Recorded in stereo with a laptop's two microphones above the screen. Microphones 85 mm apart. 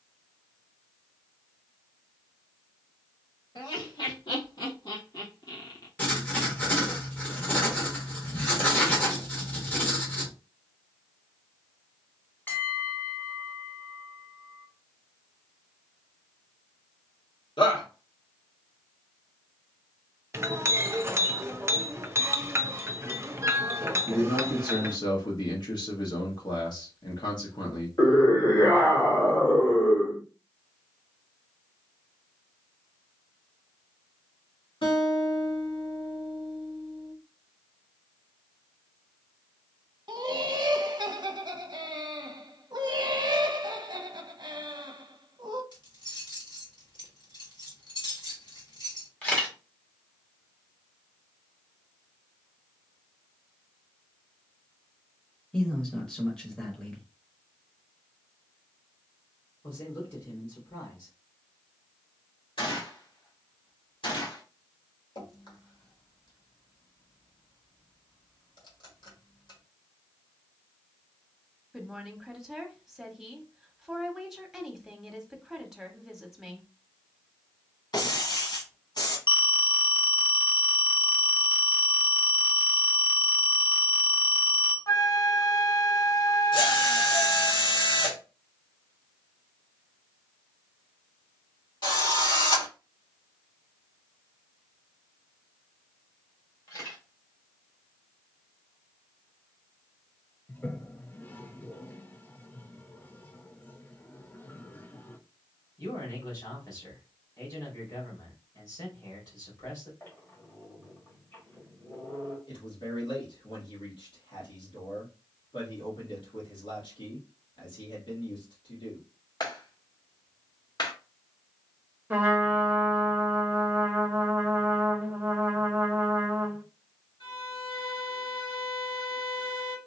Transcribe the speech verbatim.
Ah! He did not concern himself with the interests of his own class, and consequently He knows not so much as that, lady. Jose looked at him in surprise. Good morning, creditor, said he, for I wager anything it is the creditor who visits me. You are an English officer, agent of your government, and sent here to suppress the... It was very late when he reached Hattie's door, but he opened it with his latchkey, as he had been used to do.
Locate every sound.
3.5 s laughter: 75° left (ahead or behind), 2.5 m; by 5.9 s 50° left (ahead or behind), 1.0 m
6.0 s writing: 15° left (ahead or behind), 1.1 m
12.5 s a bell: 25° left (ahead or behind), 0.9 m
17.6 s a shout: 80° left, 1.8 m
20.3 s a clink: 30° right (ahead or behind), 0.6 m
24.1 s a man speaking: 65° left (ahead or behind), 1.2 m
28.0 s a scream: 55° left (ahead or behind), 2.5 m
34.8 s a guitar: 80° left, 1.2 m
40.1 s laughter: 60° right (ahead or behind), 0.8 m
45.7 s keys jangling: 70° left (ahead or behind), 1.9 m
49.2 s a camera shutter: 15° left (ahead or behind), 1.0 m
55.5 s a man speaking: 5° left (ahead or behind), 1.1 m
59.6 s a man speaking: 50° left (ahead or behind), 2.0 m
62.6 s a gunshot: 80° left, 1.5 m
65.2 s dripping: 70° left (ahead or behind), 1.4 m
71.7 s a woman speaking: centre (ahead or behind), 1.3 m
77.9 s breaking glass: 60° left (ahead or behind), 1.7 m
79.3 s a phone ringing: 70° left (ahead or behind), 0.7 m
84.9 s a flute: 45° left (ahead or behind), 0.7 m
86.5 s a drill: 70° left (ahead or behind), 1.2 m
91.8 s a drill: 55° left (ahead or behind), 2.5 m
96.7 s a camera shutter: 40° left (ahead or behind), 1.7 m
100.5 s a toilet flushing: 25° left (ahead or behind), 0.5 m
105.8 s a man speaking: 45° left (ahead or behind), 2 m
110.0 s a squeak: 30° left (ahead or behind), 1.5 m
112.5 s a man speaking: 75° left (ahead or behind), 2 m
119.4 s a clap: 60° left (ahead or behind), 1.3 m
122.1 s a trumpet: 20° right (ahead or behind), 0.8 m
127.2 s a violin: 75° left (ahead or behind), 2.5 m